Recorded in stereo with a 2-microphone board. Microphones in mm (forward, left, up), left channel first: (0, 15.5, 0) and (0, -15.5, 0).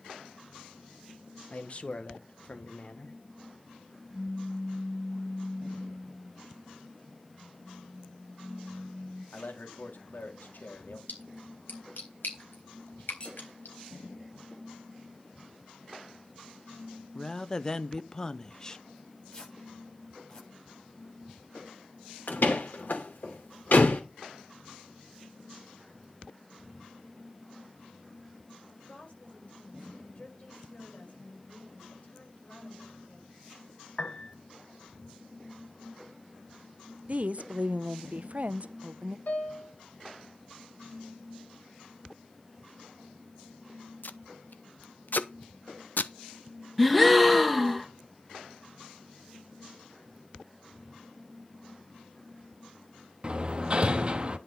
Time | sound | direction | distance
1.5 | a man speaking | 45° left (ahead or behind) | 1.6 m
4.1 | a pop | 25° left (ahead or behind) | 3.5 m
9.3 | a man speaking | 75° left (ahead or behind) | 3 m
11.1 | a splash | 65° left (ahead or behind) | 4 m
13.2 | cutlery clinking | 30° left (ahead or behind) | 3.5 m
17.1 | a woman speaking | 25° left (ahead or behind) | 0.6 m
19.0 | tearing paper | 25° left (ahead or behind) | 7.5 m
22.3 | a door slam | 75° left (ahead or behind) | 2.5 m
28.7 | a woman speaking | 45° left (ahead or behind) | 8.5 m
34.0 | a piano | 25° left (ahead or behind) | 1.8 m
37.1 | a woman speaking | 50° right (ahead or behind) | 0.6 m
39.3 | a piano | 65° left (ahead or behind) | 4 m
44.0 | tape being pulled | 75° left (ahead or behind) | 0.8 m
46.8 | a gasp | centre (ahead or behind) | 1.4 m
53.2 | hammering | 40° right (ahead or behind) | 0.9 m